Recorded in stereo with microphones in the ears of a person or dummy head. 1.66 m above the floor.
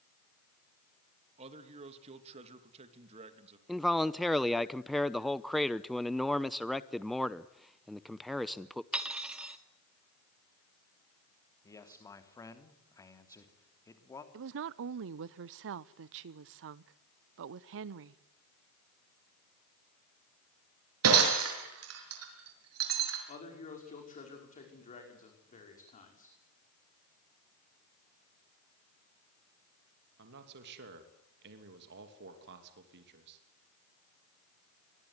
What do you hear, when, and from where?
1.4 s a man speaking: 30° right (ahead or behind), 2.5 m
3.7 s a man speaking: 5° left (ahead or behind), 0.7 m
8.9 s cutlery clinking: 5° right (ahead or behind), 1.6 m
11.6 s a man speaking: 20° left (ahead or behind), 3 m
14.3 s a woman speaking: 60° right (ahead or behind), 0.7 m
21.0 s breaking glass: 75° right (ahead or behind), 5.5 m
23.3 s a man speaking: 40° left (ahead or behind), 5.5 m
30.2 s a man speaking: 55° right (ahead or behind), 2.5 m